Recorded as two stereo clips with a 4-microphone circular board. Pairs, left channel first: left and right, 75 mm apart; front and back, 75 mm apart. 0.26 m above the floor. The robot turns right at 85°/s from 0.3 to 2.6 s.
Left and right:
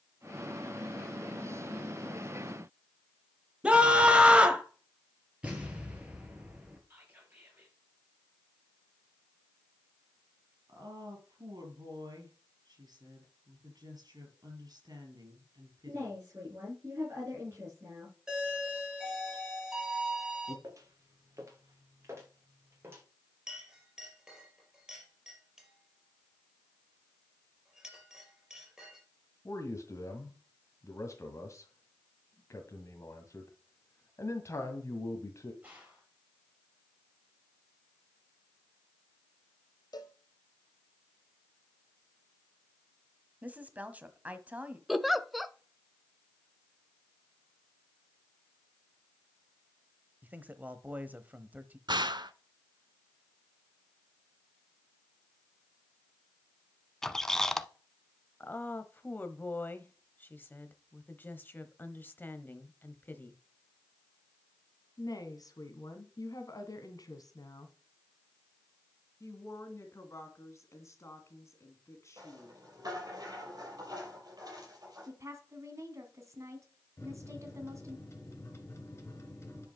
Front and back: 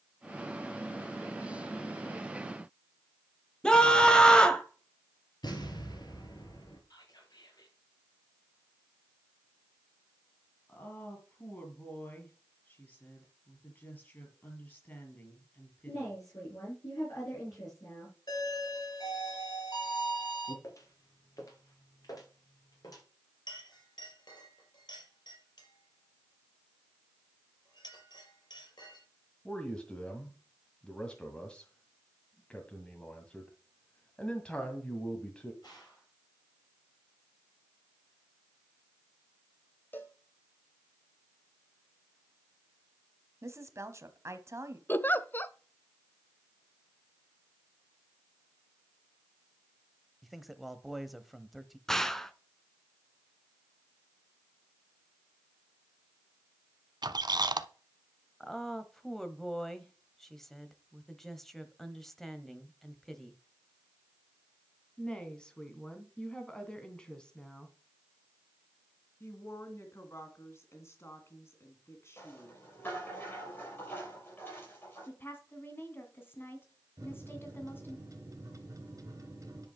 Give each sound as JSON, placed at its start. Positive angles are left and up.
{"t": 3.6, "sound": "a scream", "azimuth_deg": -50, "distance_m": 1.1}
{"t": 5.4, "sound": "an explosion", "azimuth_deg": -20, "distance_m": 3.0}
{"t": 6.9, "sound": "whispering", "azimuth_deg": -25, "distance_m": 4.5}
{"t": 10.7, "sound": "a woman speaking", "azimuth_deg": -65, "distance_m": 5.5}
{"t": 15.9, "sound": "a woman speaking", "azimuth_deg": -40, "distance_m": 5.0}
{"t": 18.3, "sound": "a doorbell", "azimuth_deg": -10, "distance_m": 4.0}
{"t": 20.6, "sound": "footsteps", "azimuth_deg": -45, "distance_m": 3.0}
{"t": 23.5, "sound": "a clink", "azimuth_deg": -10, "distance_m": 4.5}
{"t": 29.4, "sound": "a man speaking", "azimuth_deg": 70, "distance_m": 1.9}
{"t": 35.6, "sound": "a gunshot", "azimuth_deg": -25, "distance_m": 7.5}
{"t": 39.9, "sound": "a cowbell", "azimuth_deg": 65, "distance_m": 1.4}
{"t": 43.4, "sound": "a woman speaking", "azimuth_deg": -150, "distance_m": 1.3}
{"t": 44.9, "sound": "a giggle", "azimuth_deg": -5, "distance_m": 0.6}
{"t": 50.2, "sound": "a man speaking", "azimuth_deg": -90, "distance_m": 0.9}
{"t": 51.9, "sound": "a gunshot", "azimuth_deg": -85, "distance_m": 0.6}
{"t": 57.0, "sound": "a squeak", "azimuth_deg": 175, "distance_m": 0.7}
{"t": 58.4, "sound": "a woman speaking", "azimuth_deg": 80, "distance_m": 1.0}
{"t": 65.0, "sound": "a woman speaking", "azimuth_deg": 75, "distance_m": 2.0}
{"t": 69.2, "sound": "a woman speaking", "azimuth_deg": 45, "distance_m": 2.5}
{"t": 72.2, "sound": "a rattle", "azimuth_deg": -60, "distance_m": 6.0}
{"t": 75.1, "sound": "a woman speaking", "azimuth_deg": -55, "distance_m": 2.5}
{"t": 77.0, "sound": "a microwave", "azimuth_deg": 140, "distance_m": 2.5}